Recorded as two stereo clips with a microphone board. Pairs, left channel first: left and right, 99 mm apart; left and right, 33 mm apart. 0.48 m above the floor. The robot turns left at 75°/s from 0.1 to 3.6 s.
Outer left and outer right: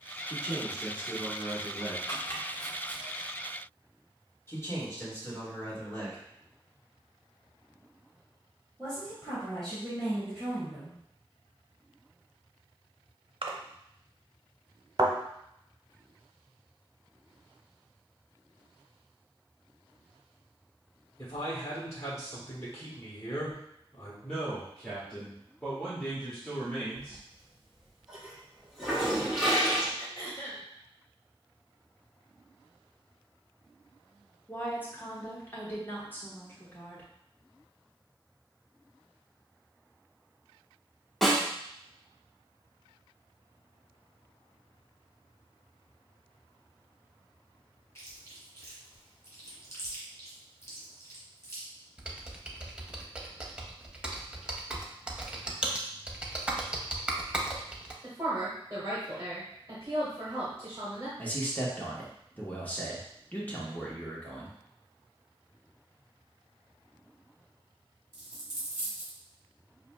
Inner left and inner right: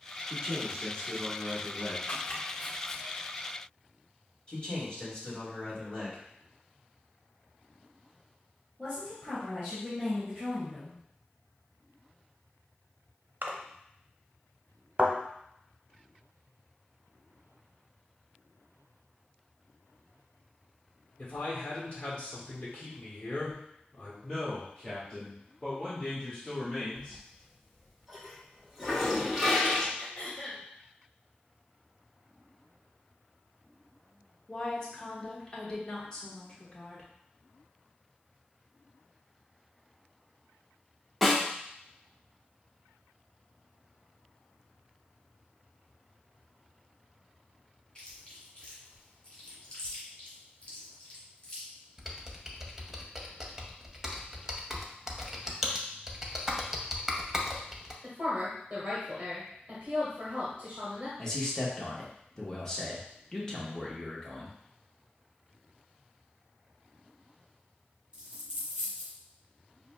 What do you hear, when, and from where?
0.3 s a man speaking: 110° right, 1.1 m; by 2.0 s 125° left, 1.1 m
2.1 s chopping: 30° left (ahead or behind), 1.3 m; by 3.0 s centre (ahead or behind), 1.3 m
4.5 s a man speaking: 25° left (ahead or behind), 1.9 m
8.8 s a woman speaking: 5° left (ahead or behind), 2.0 m
13.4 s a splash: 60° right (ahead or behind), 0.6 m
15.0 s a thud: 40° right (ahead or behind), 0.9 m
21.2 s a man speaking: 30° left (ahead or behind), 1.1 m
24.2 s a man speaking: 10° left (ahead or behind), 1.2 m
26.9 s a toilet flushing: 5° right (ahead or behind), 1.2 m
30.0 s throat clearing: 30° left (ahead or behind), 0.9 m
34.5 s a woman speaking: 20° left (ahead or behind), 1.3 m
41.2 s a snare drum: 5° left (ahead or behind), 1.6 m
48.0 s chewing: 25° left (ahead or behind), 1.9 m
52.0 s typing on a keyboard: 10° right (ahead or behind), 0.5 m
58.0 s a woman speaking: 30° right (ahead or behind), 1.2 m
61.2 s a man speaking: 15° left (ahead or behind), 0.9 m
68.1 s a dropped coin: 25° right (ahead or behind), 1.8 m